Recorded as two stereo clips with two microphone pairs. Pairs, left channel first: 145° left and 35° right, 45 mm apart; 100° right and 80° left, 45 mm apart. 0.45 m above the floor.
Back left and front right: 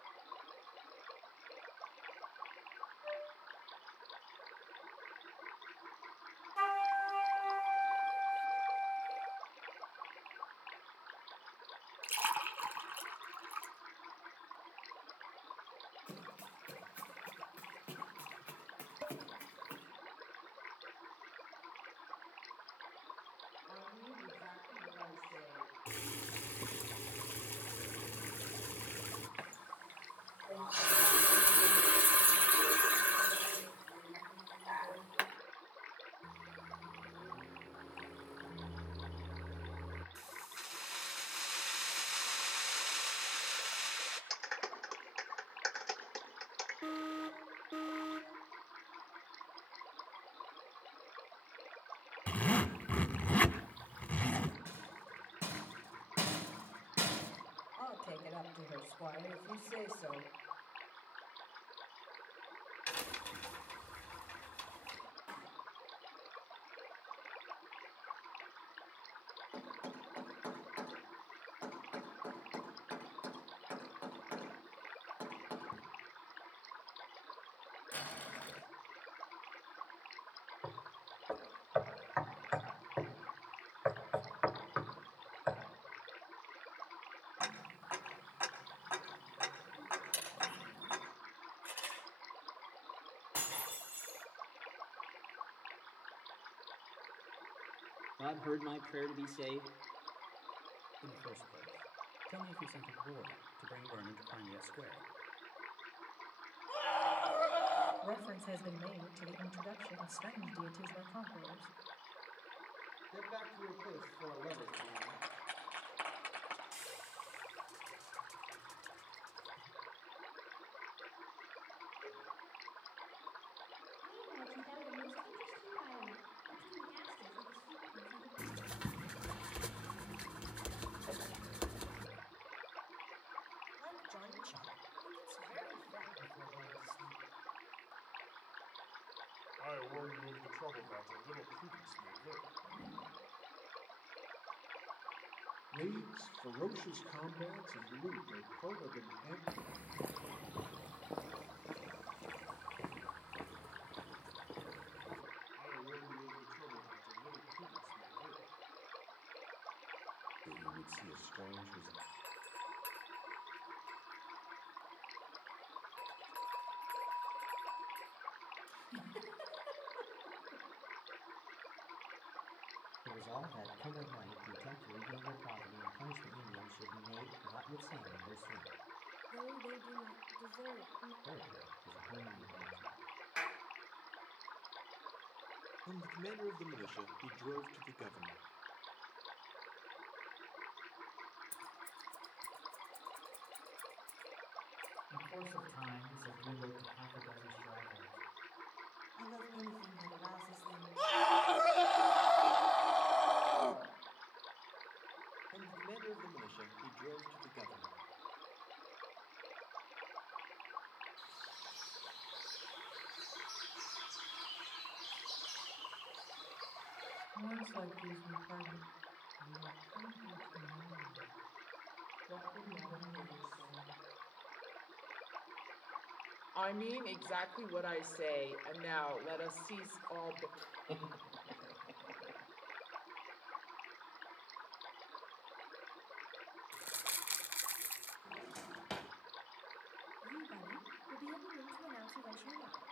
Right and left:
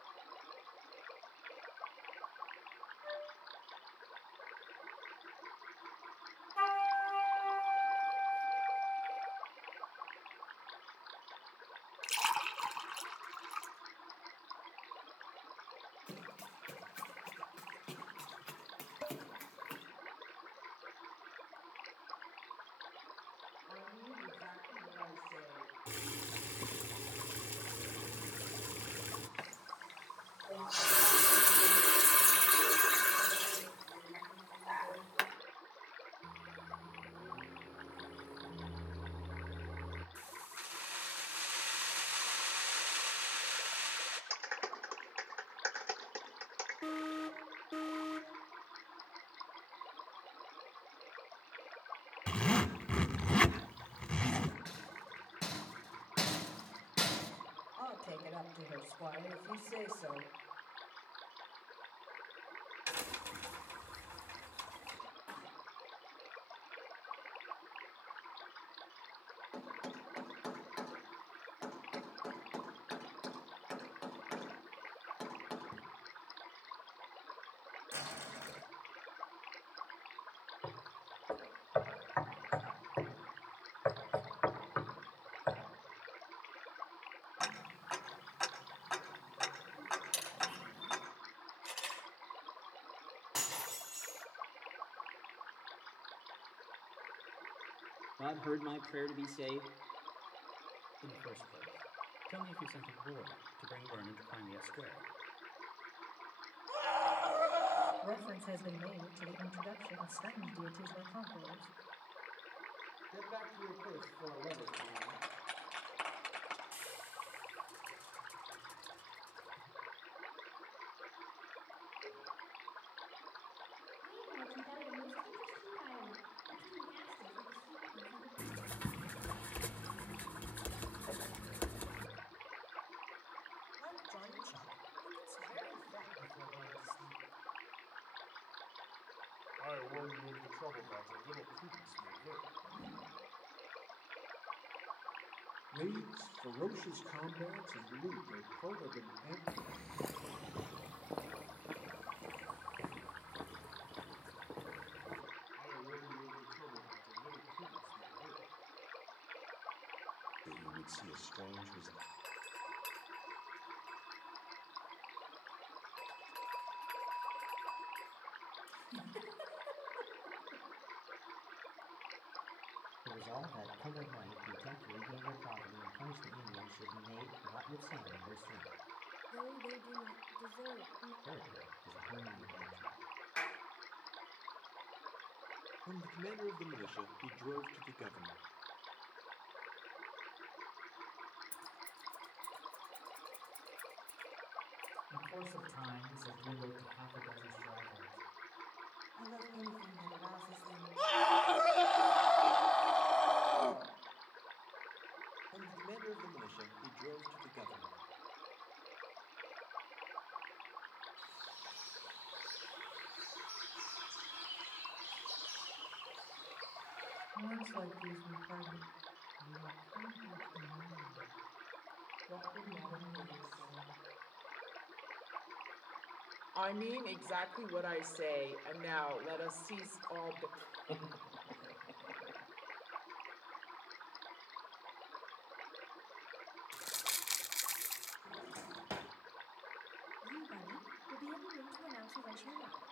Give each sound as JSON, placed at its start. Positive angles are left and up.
{"t": 3.0, "sound": "a flute", "azimuth_deg": 20, "distance_m": 1.5}
{"t": 6.6, "sound": "a flute", "azimuth_deg": -135, "distance_m": 0.6}
{"t": 12.0, "sound": "a splash", "azimuth_deg": 5, "distance_m": 1.1}
{"t": 16.1, "sound": "running footsteps", "azimuth_deg": 20, "distance_m": 5.0}
{"t": 19.0, "sound": "dishes clattering", "azimuth_deg": 15, "distance_m": 1.0}
{"t": 23.7, "sound": "a woman speaking", "azimuth_deg": 35, "distance_m": 6.0}
{"t": 25.9, "sound": "boiling", "azimuth_deg": 105, "distance_m": 2.0}
{"t": 29.4, "sound": "a running tap", "azimuth_deg": -5, "distance_m": 1.3}
{"t": 36.2, "sound": "a microwave", "azimuth_deg": 55, "distance_m": 0.8}
{"t": 40.1, "sound": "keys jangling", "azimuth_deg": 45, "distance_m": 3.0}
{"t": 44.3, "sound": "a clap", "azimuth_deg": 55, "distance_m": 3.0}
{"t": 46.8, "sound": "an alarm", "azimuth_deg": -35, "distance_m": 1.8}
{"t": 52.3, "sound": "a zipper", "azimuth_deg": -165, "distance_m": 0.9}
{"t": 54.6, "sound": "a rattle", "azimuth_deg": -15, "distance_m": 8.0}
{"t": 57.8, "sound": "a woman speaking", "azimuth_deg": 100, "distance_m": 2.0}
{"t": 62.9, "sound": "a crack", "azimuth_deg": 90, "distance_m": 4.0}
{"t": 65.3, "sound": "a pop", "azimuth_deg": 25, "distance_m": 8.0}
{"t": 69.5, "sound": "a thud", "azimuth_deg": -5, "distance_m": 5.0}
{"t": 75.7, "sound": "a splash", "azimuth_deg": 115, "distance_m": 1.0}
{"t": 77.9, "sound": "crumpling", "azimuth_deg": 95, "distance_m": 9.5}
{"t": 80.6, "sound": "knocking", "azimuth_deg": -115, "distance_m": 1.5}
{"t": 87.4, "sound": "ticking", "azimuth_deg": -10, "distance_m": 2.0}
{"t": 90.1, "sound": "a camera shutter", "azimuth_deg": 5, "distance_m": 9.0}
{"t": 93.3, "sound": "breaking glass", "azimuth_deg": 0, "distance_m": 2.5}
{"t": 98.2, "sound": "a man speaking", "azimuth_deg": 20, "distance_m": 1.0}
{"t": 101.0, "sound": "a man speaking", "azimuth_deg": -45, "distance_m": 1.5}
{"t": 106.7, "sound": "a scream", "azimuth_deg": 90, "distance_m": 7.0}
{"t": 108.0, "sound": "a woman speaking", "azimuth_deg": 60, "distance_m": 2.5}
{"t": 113.1, "sound": "a man speaking", "azimuth_deg": 40, "distance_m": 7.0}
{"t": 114.5, "sound": "a clap", "azimuth_deg": 10, "distance_m": 8.0}
{"t": 116.7, "sound": "frying", "azimuth_deg": 40, "distance_m": 7.0}
{"t": 122.0, "sound": "a cowbell", "azimuth_deg": 85, "distance_m": 5.0}
{"t": 124.0, "sound": "a woman speaking", "azimuth_deg": 25, "distance_m": 9.5}
{"t": 128.4, "sound": "writing", "azimuth_deg": -90, "distance_m": 1.3}
{"t": 131.1, "sound": "a whoosh", "azimuth_deg": -75, "distance_m": 3.5}
{"t": 133.8, "sound": "a man speaking", "azimuth_deg": -90, "distance_m": 4.0}
{"t": 139.6, "sound": "a man speaking", "azimuth_deg": 40, "distance_m": 2.5}
{"t": 142.6, "sound": "a whoosh", "azimuth_deg": 95, "distance_m": 9.5}
{"t": 145.7, "sound": "a man speaking", "azimuth_deg": 85, "distance_m": 1.7}
{"t": 149.5, "sound": "footsteps", "azimuth_deg": -80, "distance_m": 0.5}
{"t": 155.6, "sound": "a man speaking", "azimuth_deg": -50, "distance_m": 5.0}
{"t": 160.4, "sound": "a man speaking", "azimuth_deg": -15, "distance_m": 2.5}
{"t": 162.0, "sound": "a doorbell", "azimuth_deg": 0, "distance_m": 5.0}
{"t": 168.7, "sound": "a giggle", "azimuth_deg": 80, "distance_m": 5.0}
{"t": 173.1, "sound": "a man speaking", "azimuth_deg": 115, "distance_m": 2.0}
{"t": 179.3, "sound": "a woman speaking", "azimuth_deg": -70, "distance_m": 1.6}
{"t": 181.2, "sound": "a man speaking", "azimuth_deg": 0, "distance_m": 5.5}
{"t": 183.4, "sound": "a clap", "azimuth_deg": -70, "distance_m": 1.1}
{"t": 185.9, "sound": "a man speaking", "azimuth_deg": 75, "distance_m": 0.8}
{"t": 191.5, "sound": "scissors", "azimuth_deg": -35, "distance_m": 5.0}
{"t": 195.1, "sound": "a man speaking", "azimuth_deg": 95, "distance_m": 5.0}
{"t": 199.2, "sound": "a woman speaking", "azimuth_deg": 60, "distance_m": 4.0}
{"t": 201.0, "sound": "a scream", "azimuth_deg": -145, "distance_m": 1.2}
{"t": 205.5, "sound": "a man speaking", "azimuth_deg": 100, "distance_m": 1.8}
{"t": 211.2, "sound": "a bird", "azimuth_deg": 60, "distance_m": 8.5}
{"t": 217.3, "sound": "a woman speaking", "azimuth_deg": 100, "distance_m": 3.0}
{"t": 219.4, "sound": "a woman speaking", "azimuth_deg": -15, "distance_m": 5.5}
{"t": 222.3, "sound": "a woman speaking", "azimuth_deg": 65, "distance_m": 6.5}
{"t": 226.6, "sound": "a woman speaking", "azimuth_deg": 100, "distance_m": 1.2}
{"t": 230.6, "sound": "laughter", "azimuth_deg": -90, "distance_m": 2.5}
{"t": 236.7, "sound": "crumpling", "azimuth_deg": -5, "distance_m": 0.5}
{"t": 238.2, "sound": "a drawer", "azimuth_deg": 60, "distance_m": 0.9}
{"t": 240.2, "sound": "a woman speaking", "azimuth_deg": 5, "distance_m": 5.0}